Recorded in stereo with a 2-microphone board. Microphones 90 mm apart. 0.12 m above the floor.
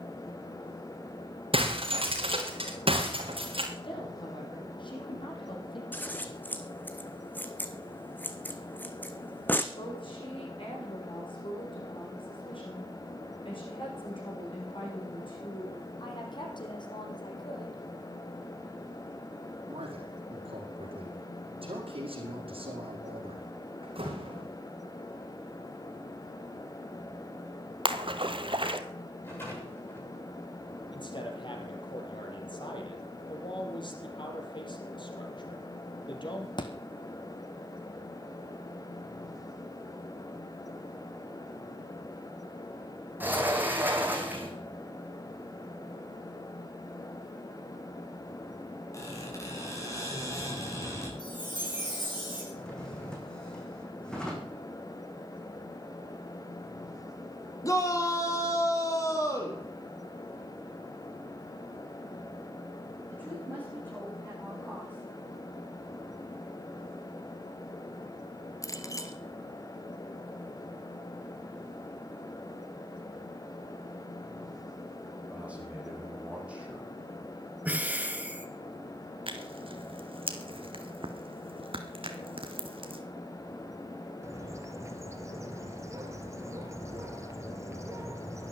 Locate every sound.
1.5 s breaking glass: 70° right (ahead or behind), 5 m
3.7 s a woman speaking: 60° left (ahead or behind), 6 m
5.9 s scissors: 20° left (ahead or behind), 1.2 m
9.8 s a woman speaking: 65° left (ahead or behind), 9.5 m
16.0 s a woman speaking: 55° left (ahead or behind), 4 m
19.7 s a man speaking: 75° right (ahead or behind), 5 m
23.8 s a door slam: 75° right (ahead or behind), 5 m
27.9 s a splash: 65° right (ahead or behind), 1.1 m
29.2 s a rattle: 25° left (ahead or behind), 8.5 m
30.9 s a man speaking: 55° left (ahead or behind), 3.5 m
36.6 s a thud: 55° left (ahead or behind), 1.4 m
43.2 s a sliding door: 20° right (ahead or behind), 2.5 m
48.9 s a squeak: 35° left (ahead or behind), 7 m
51.2 s a chime: 55° left (ahead or behind), 8 m
52.5 s a drawer: 10° left (ahead or behind), 4 m
57.6 s a shout: 35° left (ahead or behind), 4 m
63.1 s a woman speaking: 15° left (ahead or behind), 7 m
68.6 s a clink: 35° left (ahead or behind), 1.4 m
75.3 s a man speaking: 15° right (ahead or behind), 5 m
77.7 s breathing: 15° right (ahead or behind), 1.7 m
79.3 s tearing paper: 75° right (ahead or behind), 1.5 m
84.2 s a bird: 30° right (ahead or behind), 1.8 m